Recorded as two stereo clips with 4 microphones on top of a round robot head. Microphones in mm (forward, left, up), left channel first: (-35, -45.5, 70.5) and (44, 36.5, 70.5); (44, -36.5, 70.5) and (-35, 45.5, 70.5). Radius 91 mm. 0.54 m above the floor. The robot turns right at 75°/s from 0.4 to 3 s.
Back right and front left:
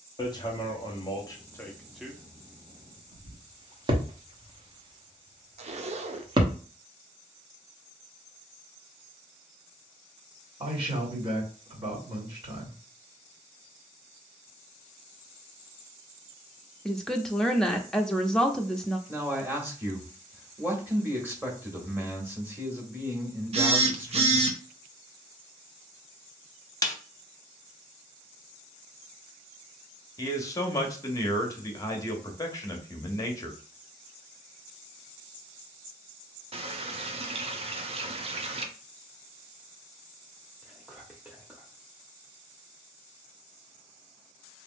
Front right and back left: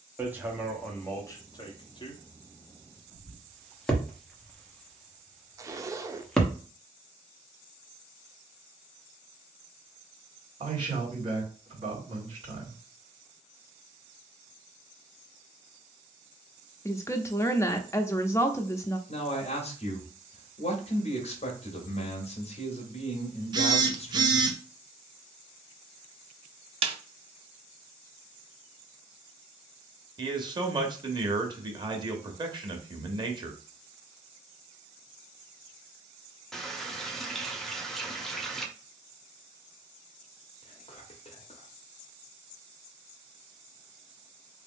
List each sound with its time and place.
0.2 s hammering: 160° right, 1.1 m; by 6.5 s 35° left, 1.1 m
5.6 s a zipper: 70° left, 0.7 m
10.6 s a man speaking: 95° left, 2.0 m
16.9 s a woman speaking: 55° right, 0.6 m
19.1 s a man speaking: 25° right, 1.4 m
23.5 s a phone buzzing: 80° left, 0.9 m
26.8 s a snare drum: 170° left, 0.7 m
30.2 s a man speaking: 175° left, 1.2 m
36.5 s a running tap: 40° left, 0.9 m
40.6 s whispering: 35° right, 0.9 m